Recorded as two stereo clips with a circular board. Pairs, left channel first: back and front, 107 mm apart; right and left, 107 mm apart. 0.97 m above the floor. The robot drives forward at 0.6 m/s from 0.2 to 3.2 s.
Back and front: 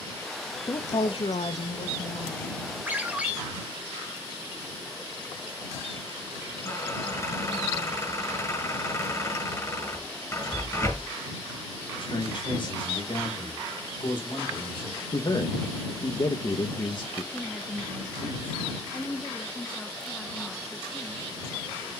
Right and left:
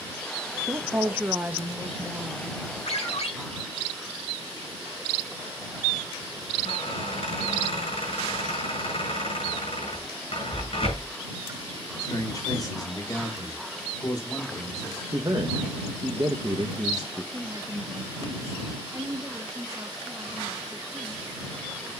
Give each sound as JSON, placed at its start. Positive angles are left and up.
{"t": 0.7, "sound": "a woman speaking", "azimuth_deg": 140, "distance_m": 0.5}
{"t": 2.9, "sound": "a ringtone", "azimuth_deg": -70, "distance_m": 2.0}
{"t": 6.7, "sound": "a squeak", "azimuth_deg": -115, "distance_m": 5.5}
{"t": 12.0, "sound": "a man speaking", "azimuth_deg": -140, "distance_m": 3.5}
{"t": 15.1, "sound": "a man speaking", "azimuth_deg": 140, "distance_m": 0.9}
{"t": 17.3, "sound": "a woman speaking", "azimuth_deg": 105, "distance_m": 0.9}